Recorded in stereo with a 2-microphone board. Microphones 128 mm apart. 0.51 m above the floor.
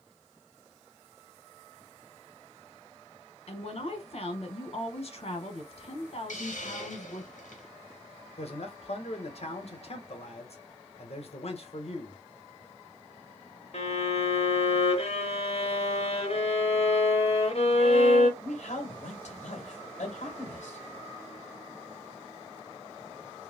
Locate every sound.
3.5 s a woman speaking: 55° left (ahead or behind), 1.2 m
6.3 s a hiss: 85° left, 1.5 m
8.4 s a man speaking: 55° left (ahead or behind), 1.2 m
13.7 s a violin: 55° left (ahead or behind), 0.9 m
18.4 s a man speaking: 65° left (ahead or behind), 2 m